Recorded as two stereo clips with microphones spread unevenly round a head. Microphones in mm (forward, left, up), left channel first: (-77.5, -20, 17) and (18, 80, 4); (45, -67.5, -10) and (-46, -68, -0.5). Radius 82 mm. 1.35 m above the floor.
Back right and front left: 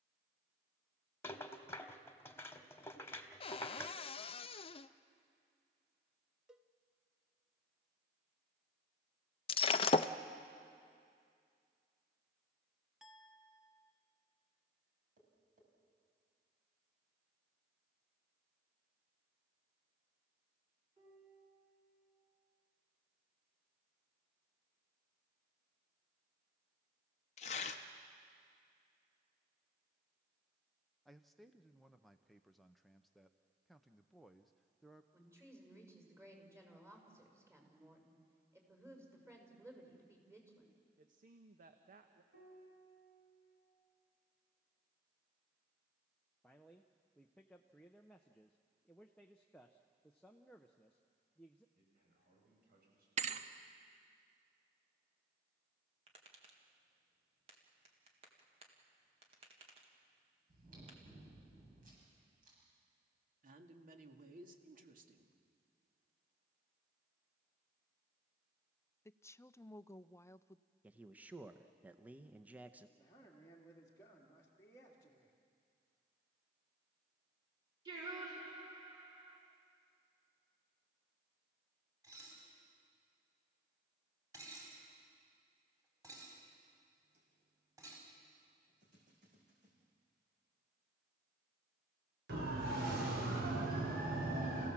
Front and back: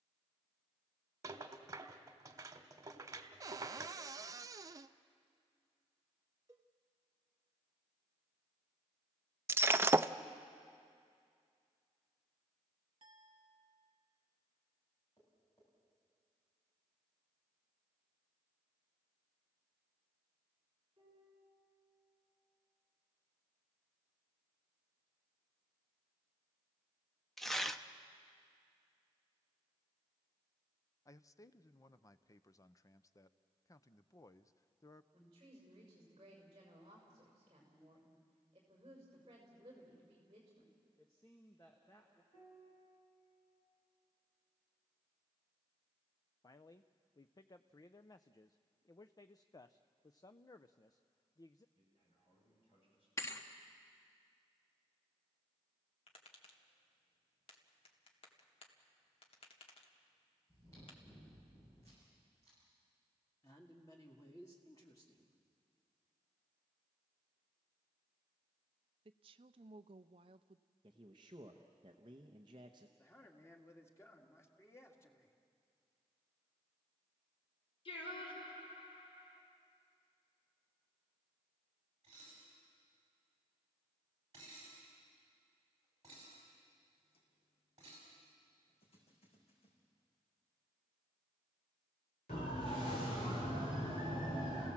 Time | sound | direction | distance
1.2 | a rattle | 170° left | 1.4 m
3.4 | a cupboard door | 150° right | 0.5 m
6.5 | a cowbell | 135° left | 0.7 m
9.5 | breaking glass | 140° right | 0.6 m
13.0 | a clink | 135° left | 1.5 m
15.2 | tapping | 70° left | 5.5 m
21.0 | a piano | 110° left | 10 m
27.4 | tearing paper | 85° right | 0.9 m
31.1 | a man speaking | 40° right | 0.8 m
35.1 | a woman speaking | 115° left | 6 m
41.0 | a man speaking | 75° left | 1.1 m
42.3 | a piano | 55° left | 6 m
46.4 | a man speaking | 50° right | 0.6 m
51.8 | a man speaking | 60° left | 8 m
53.2 | a thud | 60° left | 0.9 m
56.1 | tapping | 10° right | 1.9 m
60.5 | chewing | 75° left | 9 m
63.4 | a man speaking | 70° left | 2 m
69.0 | a woman speaking | 155° left | 0.5 m
70.8 | a man speaking | 130° left | 0.8 m
73.0 | a man speaking | 60° right | 2.5 m
77.8 | singing | 20° right | 4.5 m
82.0 | dishes clattering | 115° left | 5.5 m
87.0 | footsteps | 5° right | 4.5 m
92.3 | a siren | 35° left | 4.5 m